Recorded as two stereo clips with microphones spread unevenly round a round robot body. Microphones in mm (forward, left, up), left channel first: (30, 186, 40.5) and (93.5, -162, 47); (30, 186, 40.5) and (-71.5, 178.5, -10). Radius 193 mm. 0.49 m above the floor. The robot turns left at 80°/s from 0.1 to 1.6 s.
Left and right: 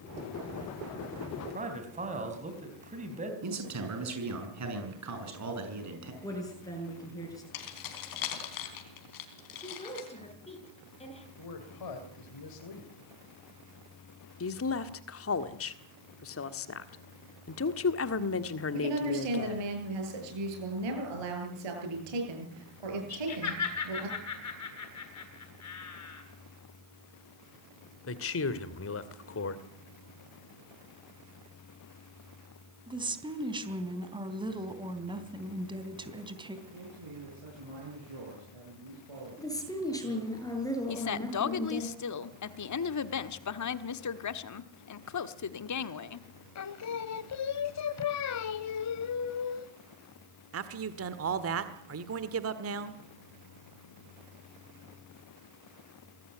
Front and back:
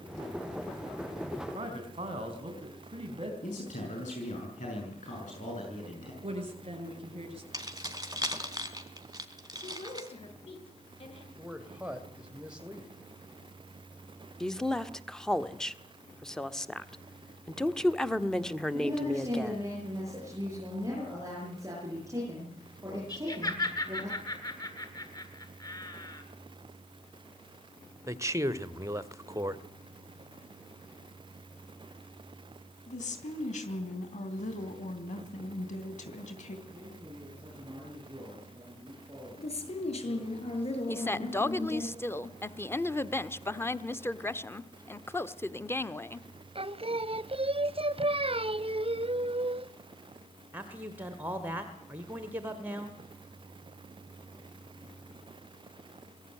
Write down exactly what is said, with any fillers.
Private files looked pretty bad. In September, Mister Young, having accomplished all that he had intended. What is then we can hear just... She rose to her feet and... The word hut is misleading. She's left college, Priscilla snapped. And don't you ever mention her name to me again. I understand that a man who has such views will never allow himself to be taken, or if taken, will not... They cheered him when he left the court. The Spanish women are little or nothing indebted to education. The Spanish women are little. He sat doggedly still at the end of a bench behind Mister Gresham and close to the gangway. I'm gonna be so proud of you. After you've done all that, are you going to give up now?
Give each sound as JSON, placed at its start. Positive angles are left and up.
{"t": 1.4, "sound": "a man speaking", "azimuth_deg": -135, "distance_m": 4.5}
{"t": 3.4, "sound": "a man speaking", "azimuth_deg": -40, "distance_m": 7.0}
{"t": 6.2, "sound": "a woman speaking", "azimuth_deg": 180, "distance_m": 7.5}
{"t": 7.5, "sound": "keys jangling", "azimuth_deg": 140, "distance_m": 3.5}
{"t": 9.6, "sound": "a woman speaking", "azimuth_deg": 25, "distance_m": 9.0}
{"t": 11.4, "sound": "a man speaking", "azimuth_deg": 115, "distance_m": 3.0}
{"t": 14.4, "sound": "a woman speaking", "azimuth_deg": 120, "distance_m": 1.6}
{"t": 18.7, "sound": "a woman speaking", "azimuth_deg": -100, "distance_m": 9.5}
{"t": 23.1, "sound": "laughter", "azimuth_deg": 55, "distance_m": 8.5}
{"t": 28.1, "sound": "a man speaking", "azimuth_deg": 150, "distance_m": 1.9}
{"t": 32.9, "sound": "a woman speaking", "azimuth_deg": -5, "distance_m": 4.0}
{"t": 36.7, "sound": "a man speaking", "azimuth_deg": -100, "distance_m": 7.5}
{"t": 39.4, "sound": "a woman speaking", "azimuth_deg": 20, "distance_m": 7.5}
{"t": 40.9, "sound": "a woman speaking", "azimuth_deg": 90, "distance_m": 1.4}
{"t": 46.5, "sound": "singing", "azimuth_deg": 150, "distance_m": 1.0}
{"t": 50.5, "sound": "a man speaking", "azimuth_deg": -125, "distance_m": 1.5}